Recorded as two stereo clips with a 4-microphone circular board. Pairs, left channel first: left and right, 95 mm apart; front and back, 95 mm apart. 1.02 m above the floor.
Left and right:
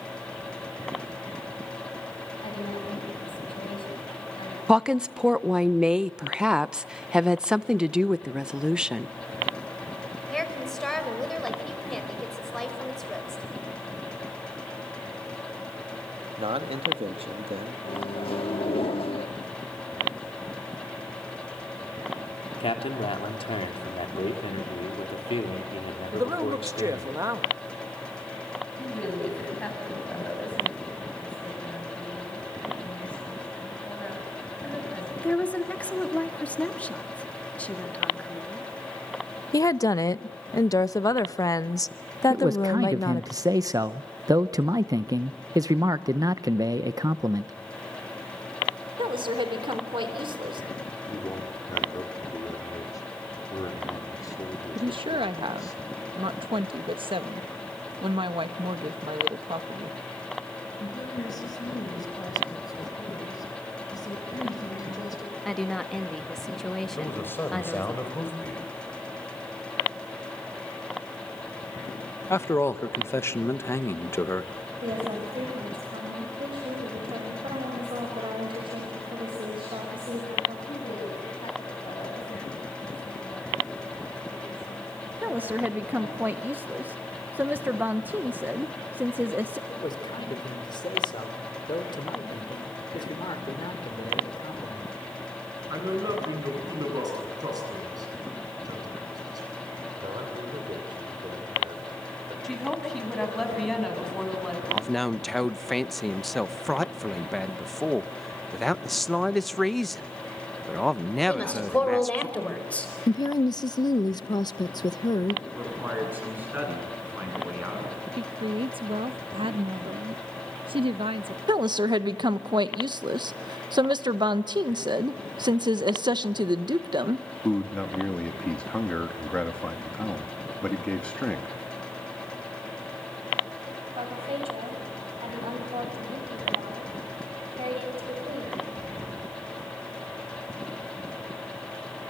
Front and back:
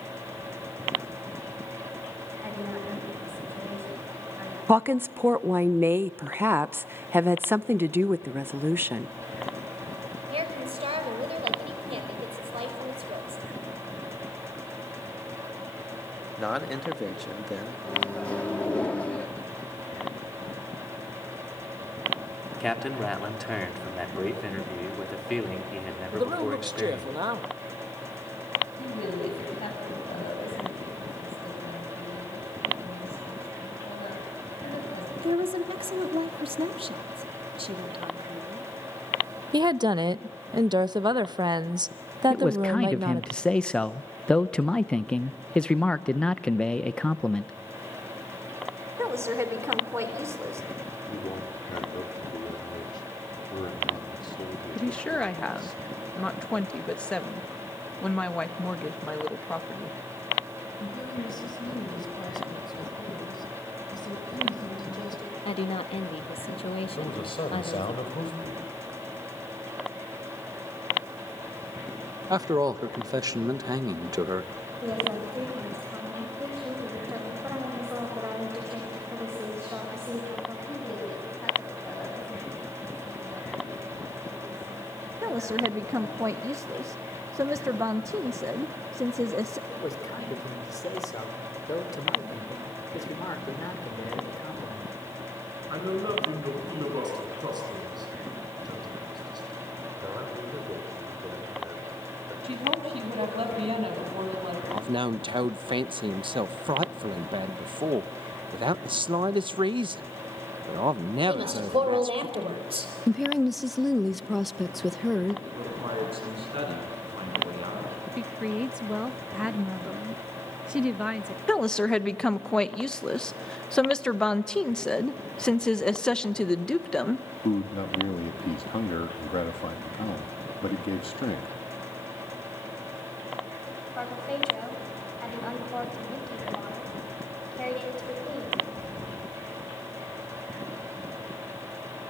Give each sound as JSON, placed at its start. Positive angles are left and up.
{"t": 2.4, "sound": "a woman speaking", "azimuth_deg": 115, "distance_m": 7.0}
{"t": 4.7, "sound": "a woman speaking", "azimuth_deg": -160, "distance_m": 0.5}
{"t": 10.3, "sound": "a woman speaking", "azimuth_deg": 175, "distance_m": 4.5}
{"t": 16.4, "sound": "a man speaking", "azimuth_deg": -90, "distance_m": 1.4}
{"t": 17.8, "sound": "a microwave", "azimuth_deg": 75, "distance_m": 1.4}
{"t": 22.6, "sound": "a man speaking", "azimuth_deg": 85, "distance_m": 3.5}
{"t": 26.1, "sound": "a man speaking", "azimuth_deg": -145, "distance_m": 1.3}
{"t": 28.8, "sound": "a woman speaking", "azimuth_deg": 15, "distance_m": 8.5}
{"t": 35.2, "sound": "a woman speaking", "azimuth_deg": 165, "distance_m": 1.8}
{"t": 39.5, "sound": "a woman speaking", "azimuth_deg": 140, "distance_m": 0.7}
{"t": 42.3, "sound": "a man speaking", "azimuth_deg": -75, "distance_m": 0.7}
{"t": 49.0, "sound": "a woman speaking", "azimuth_deg": -120, "distance_m": 4.0}
{"t": 51.1, "sound": "a man speaking", "azimuth_deg": 40, "distance_m": 3.0}
{"t": 54.8, "sound": "a woman speaking", "azimuth_deg": -80, "distance_m": 1.4}
{"t": 60.8, "sound": "a woman speaking", "azimuth_deg": 40, "distance_m": 5.0}
{"t": 65.5, "sound": "a woman speaking", "azimuth_deg": 5, "distance_m": 1.1}
{"t": 67.0, "sound": "a man speaking", "azimuth_deg": 25, "distance_m": 4.5}
{"t": 72.3, "sound": "a man speaking", "azimuth_deg": 145, "distance_m": 1.2}
{"t": 74.8, "sound": "a woman speaking", "azimuth_deg": -120, "distance_m": 5.5}
{"t": 80.7, "sound": "a woman speaking", "azimuth_deg": 60, "distance_m": 7.0}
{"t": 85.2, "sound": "a woman speaking", "azimuth_deg": -150, "distance_m": 0.9}
{"t": 89.7, "sound": "a man speaking", "azimuth_deg": 55, "distance_m": 3.5}
{"t": 95.7, "sound": "a man speaking", "azimuth_deg": -135, "distance_m": 9.5}
{"t": 100.0, "sound": "a man speaking", "azimuth_deg": -125, "distance_m": 4.0}
{"t": 102.4, "sound": "a woman speaking", "azimuth_deg": 175, "distance_m": 7.0}
{"t": 104.7, "sound": "a man speaking", "azimuth_deg": 180, "distance_m": 0.7}
{"t": 111.3, "sound": "a woman speaking", "azimuth_deg": 165, "distance_m": 4.5}
{"t": 113.1, "sound": "a woman speaking", "azimuth_deg": 95, "distance_m": 0.8}
{"t": 115.5, "sound": "a man speaking", "azimuth_deg": -160, "distance_m": 9.5}
{"t": 118.2, "sound": "a woman speaking", "azimuth_deg": -100, "distance_m": 0.6}
{"t": 121.5, "sound": "a woman speaking", "azimuth_deg": -80, "distance_m": 1.0}
{"t": 127.4, "sound": "a man speaking", "azimuth_deg": 15, "distance_m": 1.6}
{"t": 133.9, "sound": "a woman speaking", "azimuth_deg": -80, "distance_m": 6.0}
{"t": 138.7, "sound": "an explosion", "azimuth_deg": -40, "distance_m": 5.5}